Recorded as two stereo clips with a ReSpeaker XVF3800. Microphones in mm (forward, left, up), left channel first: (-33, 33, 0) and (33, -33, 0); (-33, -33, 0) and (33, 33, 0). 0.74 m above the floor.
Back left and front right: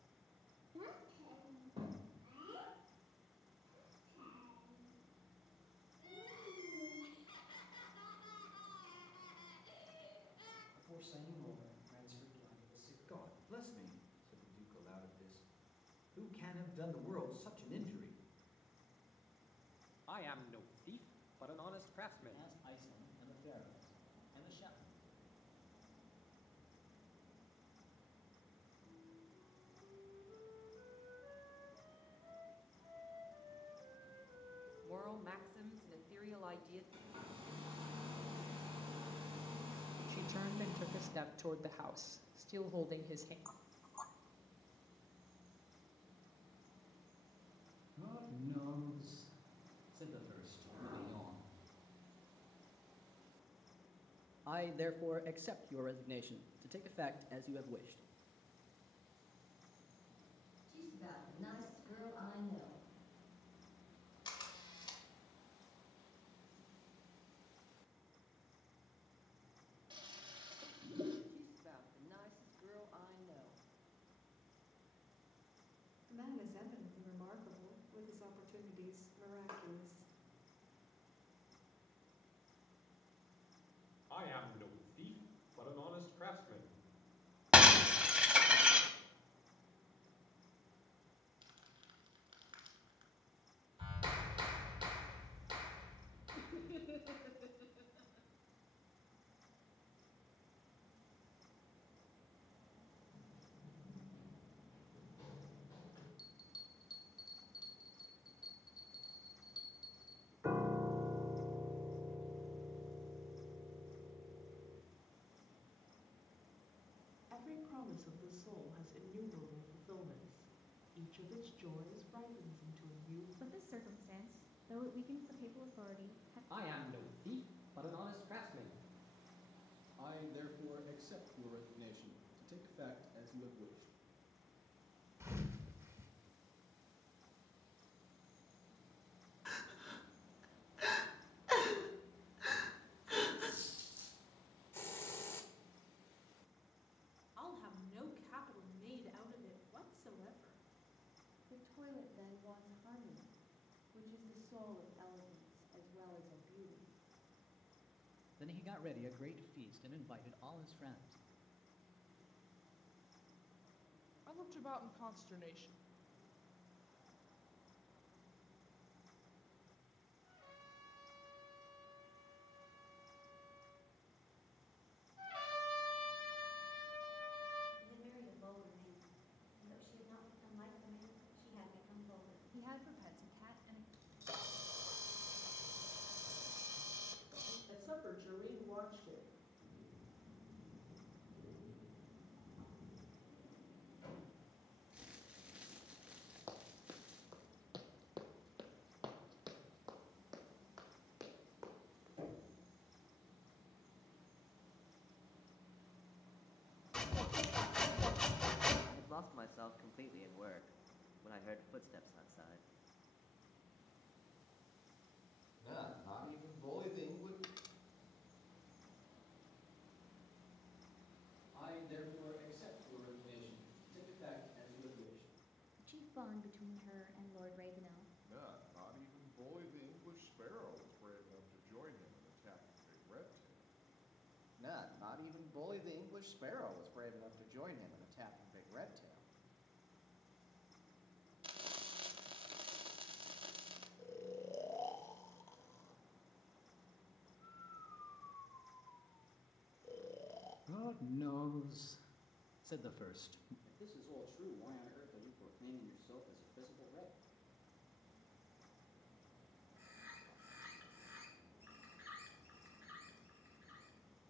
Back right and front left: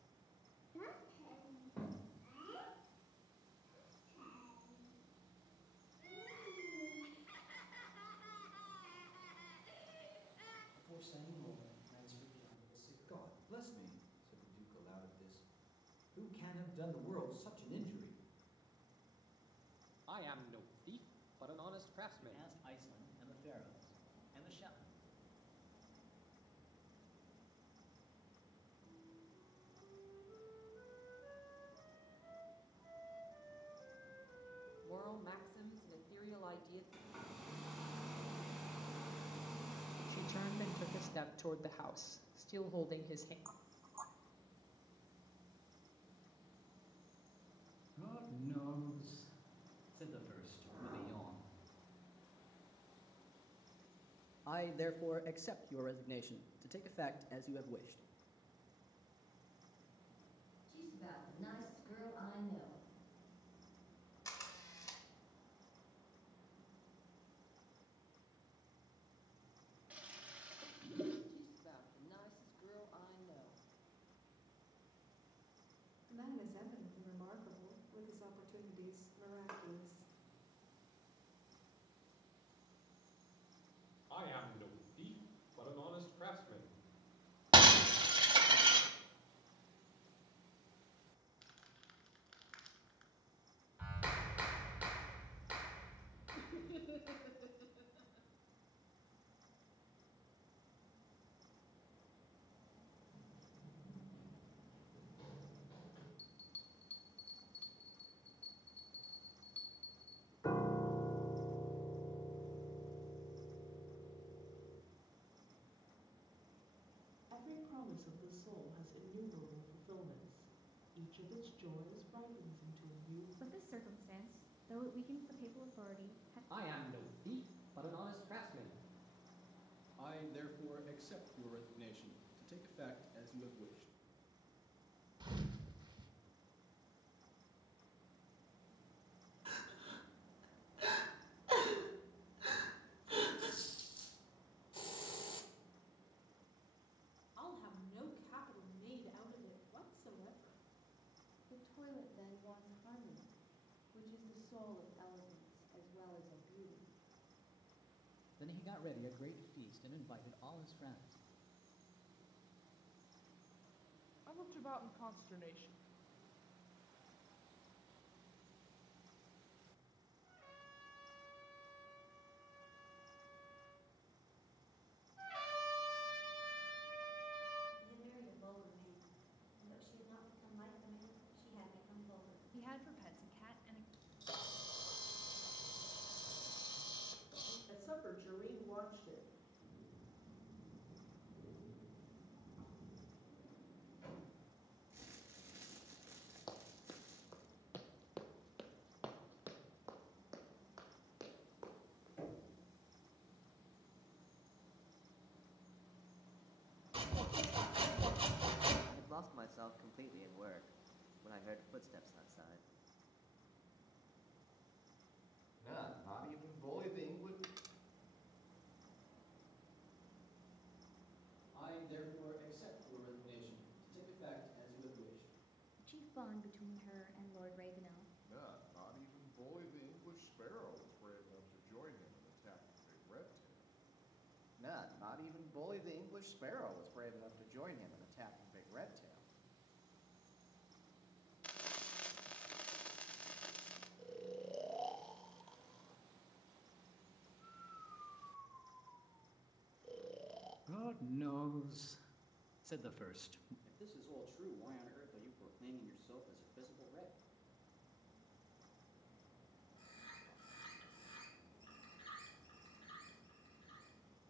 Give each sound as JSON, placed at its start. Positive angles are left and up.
{"t": 0.8, "sound": "a child speaking", "azimuth_deg": -70, "distance_m": 0.9}
{"t": 6.0, "sound": "crying", "azimuth_deg": 155, "distance_m": 1.4}
{"t": 10.8, "sound": "a man speaking", "azimuth_deg": -115, "distance_m": 4.5}
{"t": 13.1, "sound": "a man speaking", "azimuth_deg": -150, "distance_m": 2.0}
{"t": 20.1, "sound": "a man speaking", "azimuth_deg": 75, "distance_m": 0.7}
{"t": 22.2, "sound": "a man speaking", "azimuth_deg": 130, "distance_m": 1.3}
{"t": 28.8, "sound": "a flute", "azimuth_deg": -40, "distance_m": 6.0}
{"t": 34.8, "sound": "a woman speaking", "azimuth_deg": -120, "distance_m": 1.1}
{"t": 36.9, "sound": "a hair dryer", "azimuth_deg": -40, "distance_m": 2.5}
{"t": 40.1, "sound": "a woman speaking", "azimuth_deg": -90, "distance_m": 0.8}
{"t": 43.5, "sound": "knocking", "azimuth_deg": 65, "distance_m": 0.5}
{"t": 48.0, "sound": "a man speaking", "azimuth_deg": -65, "distance_m": 1.3}
{"t": 50.5, "sound": "a whoosh", "azimuth_deg": -10, "distance_m": 2.0}
{"t": 54.5, "sound": "a man speaking", "azimuth_deg": -95, "distance_m": 0.6}
{"t": 60.7, "sound": "a woman speaking", "azimuth_deg": -170, "distance_m": 7.0}
{"t": 64.2, "sound": "a camera shutter", "azimuth_deg": 175, "distance_m": 1.5}
{"t": 69.9, "sound": "a toilet flushing", "azimuth_deg": -25, "distance_m": 1.0}
{"t": 71.3, "sound": "a woman speaking", "azimuth_deg": -110, "distance_m": 1.1}
{"t": 76.1, "sound": "a woman speaking", "azimuth_deg": 5, "distance_m": 2.0}
{"t": 79.5, "sound": "a clap", "azimuth_deg": -40, "distance_m": 2.5}
{"t": 84.1, "sound": "a man speaking", "azimuth_deg": -160, "distance_m": 1.8}
{"t": 87.5, "sound": "breaking glass", "azimuth_deg": 30, "distance_m": 1.0}
{"t": 91.4, "sound": "crumpling", "azimuth_deg": -55, "distance_m": 1.5}
{"t": 93.8, "sound": "a clap", "azimuth_deg": -25, "distance_m": 2.5}
{"t": 96.3, "sound": "laughter", "azimuth_deg": -165, "distance_m": 1.0}
{"t": 102.9, "sound": "running footsteps", "azimuth_deg": -155, "distance_m": 6.5}
{"t": 106.2, "sound": "a bell", "azimuth_deg": 160, "distance_m": 1.3}
{"t": 110.4, "sound": "a piano", "azimuth_deg": -95, "distance_m": 0.6}
{"t": 117.3, "sound": "a woman speaking", "azimuth_deg": 35, "distance_m": 1.7}
{"t": 123.4, "sound": "a woman speaking", "azimuth_deg": -5, "distance_m": 0.7}
{"t": 126.5, "sound": "a man speaking", "azimuth_deg": 5, "distance_m": 1.0}
{"t": 130.0, "sound": "a man speaking", "azimuth_deg": -40, "distance_m": 1.0}
{"t": 135.2, "sound": "a thud", "azimuth_deg": 15, "distance_m": 0.7}
{"t": 139.4, "sound": "crying", "azimuth_deg": 45, "distance_m": 1.0}
{"t": 143.4, "sound": "a dropped coin", "azimuth_deg": -110, "distance_m": 3.0}
{"t": 144.7, "sound": "a hiss", "azimuth_deg": -160, "distance_m": 0.9}
{"t": 147.4, "sound": "a woman speaking", "azimuth_deg": -130, "distance_m": 1.7}
{"t": 151.5, "sound": "a woman speaking", "azimuth_deg": -95, "distance_m": 1.5}
{"t": 158.4, "sound": "a man speaking", "azimuth_deg": -120, "distance_m": 0.7}
{"t": 164.3, "sound": "a woman speaking", "azimuth_deg": -140, "distance_m": 0.5}
{"t": 170.2, "sound": "a trumpet", "azimuth_deg": -20, "distance_m": 5.0}
{"t": 175.2, "sound": "a trumpet", "azimuth_deg": -45, "distance_m": 6.0}
{"t": 177.8, "sound": "a woman speaking", "azimuth_deg": -155, "distance_m": 4.0}
{"t": 182.5, "sound": "a woman speaking", "azimuth_deg": -60, "distance_m": 1.0}
{"t": 183.9, "sound": "a camera shutter", "azimuth_deg": -105, "distance_m": 1.1}
{"t": 187.7, "sound": "a woman speaking", "azimuth_deg": -75, "distance_m": 2.5}
{"t": 189.6, "sound": "breathing", "azimuth_deg": -15, "distance_m": 5.5}
{"t": 193.2, "sound": "a sliding door", "azimuth_deg": 180, "distance_m": 3.5}
{"t": 194.9, "sound": "crumpling", "azimuth_deg": 20, "distance_m": 1.0}
{"t": 196.5, "sound": "running footsteps", "azimuth_deg": -105, "distance_m": 1.5}
{"t": 202.2, "sound": "knocking", "azimuth_deg": -65, "distance_m": 4.0}
{"t": 206.9, "sound": "sawing", "azimuth_deg": 50, "distance_m": 1.0}
{"t": 208.9, "sound": "a man speaking", "azimuth_deg": 80, "distance_m": 0.6}
{"t": 215.6, "sound": "a man speaking", "azimuth_deg": 160, "distance_m": 2.0}
{"t": 217.4, "sound": "a dropped coin", "azimuth_deg": 95, "distance_m": 0.6}
{"t": 221.5, "sound": "a man speaking", "azimuth_deg": -135, "distance_m": 6.0}
{"t": 225.8, "sound": "a woman speaking", "azimuth_deg": -85, "distance_m": 1.0}
{"t": 228.2, "sound": "a man speaking", "azimuth_deg": -95, "distance_m": 1.0}
{"t": 234.6, "sound": "a man speaking", "azimuth_deg": -5, "distance_m": 0.9}
{"t": 241.4, "sound": "frying", "azimuth_deg": -60, "distance_m": 0.6}
{"t": 244.0, "sound": "snoring", "azimuth_deg": 155, "distance_m": 0.6}
{"t": 250.7, "sound": "a man speaking", "azimuth_deg": 140, "distance_m": 0.6}
{"t": 253.7, "sound": "a man speaking", "azimuth_deg": 135, "distance_m": 1.0}
{"t": 259.8, "sound": "a bird", "azimuth_deg": -110, "distance_m": 3.0}